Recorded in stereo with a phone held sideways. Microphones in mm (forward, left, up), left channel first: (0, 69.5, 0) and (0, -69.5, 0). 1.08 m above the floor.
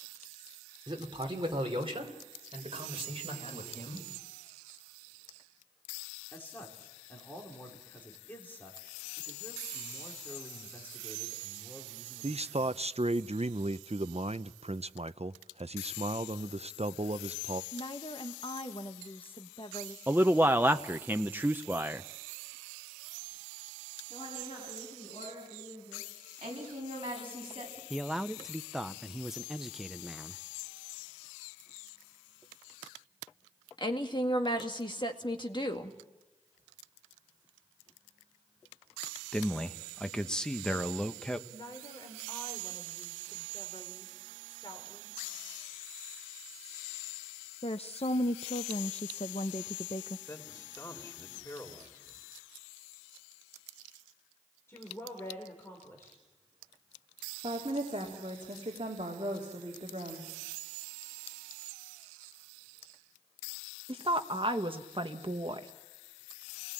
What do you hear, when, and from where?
0.9 s a man speaking: 35° right (ahead or behind), 3 m; by 4.0 s 50° right (ahead or behind), 5 m
6.3 s a man speaking: 15° left (ahead or behind), 4 m
12.2 s a man speaking: 50° right (ahead or behind), 0.6 m
17.7 s a woman speaking: 40° left (ahead or behind), 1.4 m
20.1 s a man speaking: 15° right (ahead or behind), 0.6 m
24.1 s a woman speaking: 45° left (ahead or behind), 8 m
26.4 s a woman speaking: 45° right (ahead or behind), 8 m
27.9 s a man speaking: 5° right (ahead or behind), 0.6 m
33.8 s a woman speaking: 35° left (ahead or behind), 1.9 m
39.3 s a man speaking: 5° left (ahead or behind), 1.0 m
41.5 s a woman speaking: 30° left (ahead or behind), 4.5 m
47.6 s a woman speaking: 50° left (ahead or behind), 0.6 m
50.3 s a man speaking: 25° left (ahead or behind), 3 m
54.7 s a woman speaking: 20° left (ahead or behind), 4.5 m
57.4 s a woman speaking: 55° right (ahead or behind), 3 m
63.9 s a woman speaking: 40° right (ahead or behind), 1.3 m